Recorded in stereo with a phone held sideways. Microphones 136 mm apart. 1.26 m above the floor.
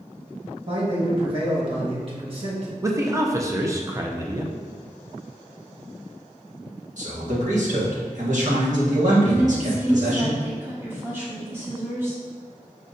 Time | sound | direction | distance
0.7 | a man speaking | 45° right (ahead or behind) | 1.5 m
2.8 | a man speaking | 25° right (ahead or behind) | 0.6 m
7.0 | a man speaking | 65° right (ahead or behind) | 1.5 m
9.3 | a woman speaking | 25° right (ahead or behind) | 1.3 m